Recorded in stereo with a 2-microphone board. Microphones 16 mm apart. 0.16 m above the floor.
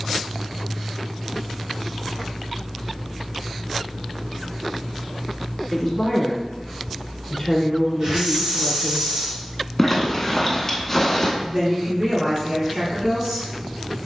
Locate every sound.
5.7 s a woman speaking: 25° left (ahead or behind), 1.2 m
8.0 s a hiss: 35° right (ahead or behind), 2.0 m
9.8 s a zipper: 15° left (ahead or behind), 0.6 m
11.4 s a woman speaking: 35° right (ahead or behind), 2.0 m